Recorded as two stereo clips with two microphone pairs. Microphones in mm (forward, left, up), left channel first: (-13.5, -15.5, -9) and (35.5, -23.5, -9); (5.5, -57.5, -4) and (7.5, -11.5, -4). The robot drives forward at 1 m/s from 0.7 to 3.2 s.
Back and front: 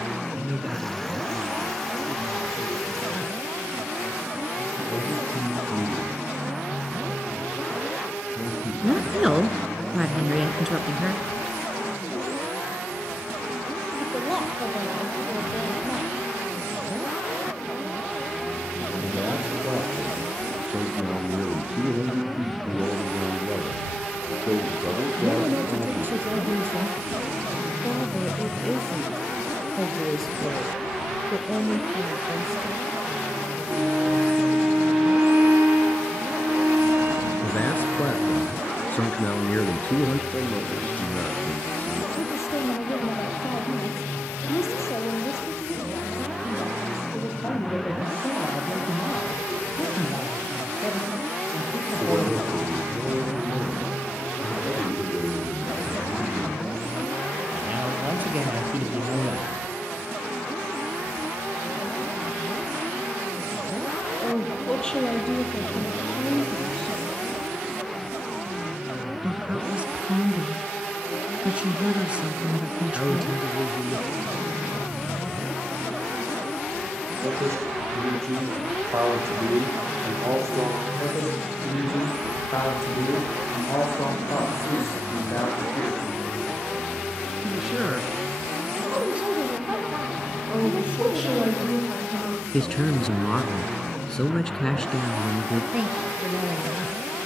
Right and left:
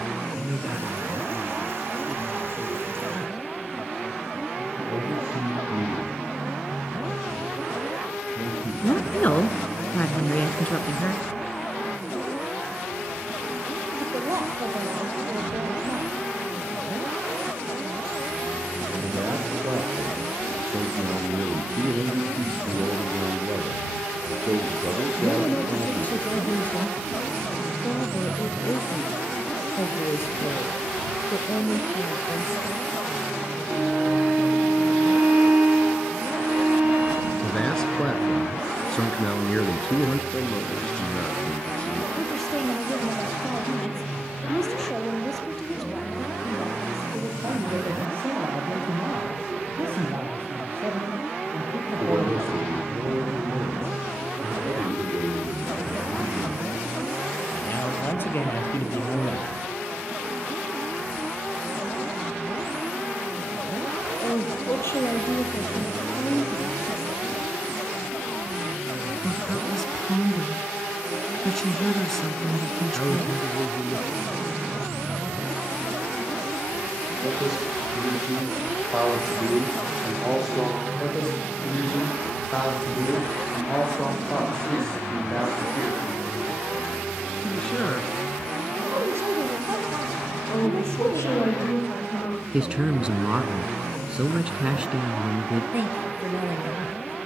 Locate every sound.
0.3 s a man speaking: 20° left, 1.5 m; by 4.7 s 175° left, 2.5 m
4.8 s a man speaking: 120° left, 8 m
8.8 s a woman speaking: 80° right, 1.3 m
14.0 s a woman speaking: 80° left, 3.5 m
19.0 s a man speaking: 60° left, 3 m
25.2 s a man speaking: 45° right, 2 m
27.8 s a woman speaking: 100° right, 2.0 m
33.7 s a violin: 25° left, 9 m
37.4 s a man speaking: 160° right, 1.6 m
40.3 s a man speaking: 150° right, 1.8 m
42.2 s a woman speaking: 175° right, 3.5 m
47.1 s a man speaking: 120° left, 3 m
52.0 s a man speaking: 55° left, 9 m
57.5 s a man speaking: 60° right, 3.5 m
64.2 s a woman speaking: 115° right, 3 m
69.2 s a woman speaking: 25° right, 1.4 m
72.9 s a man speaking: 100° right, 1.3 m
77.2 s a man speaking: 5° left, 7.5 m
81.0 s a man speaking: 165° right, 9.5 m
87.4 s a man speaking: 75° right, 1.1 m
88.7 s a woman speaking: 55° left, 5.5 m
90.5 s a woman speaking: 95° right, 6 m
92.5 s a man speaking: 115° left, 1.1 m
95.7 s a woman speaking: 50° left, 3 m